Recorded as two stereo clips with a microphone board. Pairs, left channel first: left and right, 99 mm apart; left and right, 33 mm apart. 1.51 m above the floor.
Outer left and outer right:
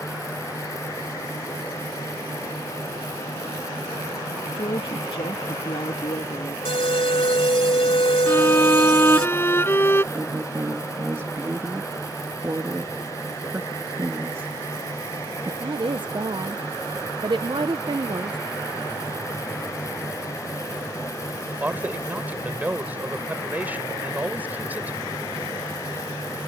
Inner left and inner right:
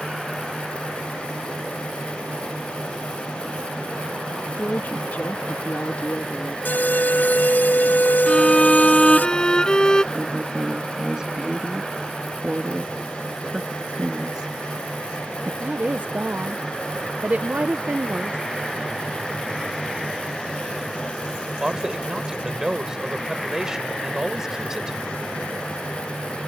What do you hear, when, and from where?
4.5 s a woman speaking: 65° left (ahead or behind)
6.7 s an alarm: 70° left (ahead or behind)
8.3 s a violin: 25° left (ahead or behind)
10.1 s a woman speaking: 30° right (ahead or behind)
15.6 s a woman speaking: 55° right (ahead or behind)
21.6 s a man speaking: 20° right (ahead or behind)